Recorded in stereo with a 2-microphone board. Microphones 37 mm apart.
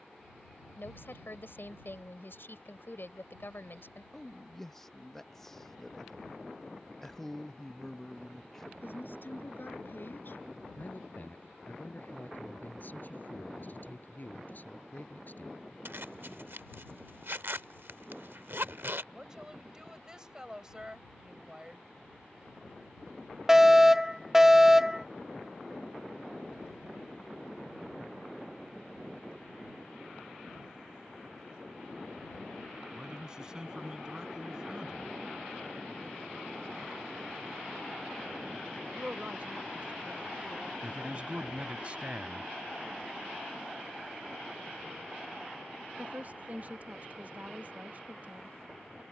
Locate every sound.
0.8 s a woman speaking: 65° left (ahead or behind)
4.1 s a man speaking: 10° left (ahead or behind)
8.8 s a woman speaking: 60° left (ahead or behind)
10.8 s a man speaking: 50° left (ahead or behind)
15.8 s a zipper: 70° right (ahead or behind)
19.1 s a woman speaking: 20° right (ahead or behind)
23.5 s a fire alarm: 10° right (ahead or behind)
32.9 s a man speaking: 20° right (ahead or behind)
38.9 s a woman speaking: 35° right (ahead or behind)
40.8 s a man speaking: 30° right (ahead or behind)
46.0 s a woman speaking: 40° right (ahead or behind)